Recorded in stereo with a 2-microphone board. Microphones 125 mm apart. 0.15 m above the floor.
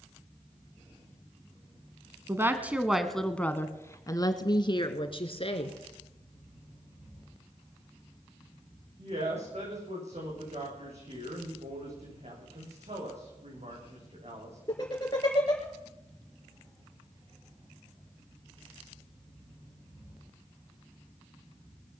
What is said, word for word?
Go back to your wife, little brother, and let me hear what you say. Yes, that is what some of the doctors here and the oldest inhabitants tell us, remarked Mister Allison.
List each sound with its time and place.
2.3 s a woman speaking: 20° right (ahead or behind), 1.1 m; by 5.8 s 55° left (ahead or behind), 1.9 m
9.0 s a woman speaking: 65° right (ahead or behind), 8.5 m
14.7 s laughter: 35° left (ahead or behind), 2 m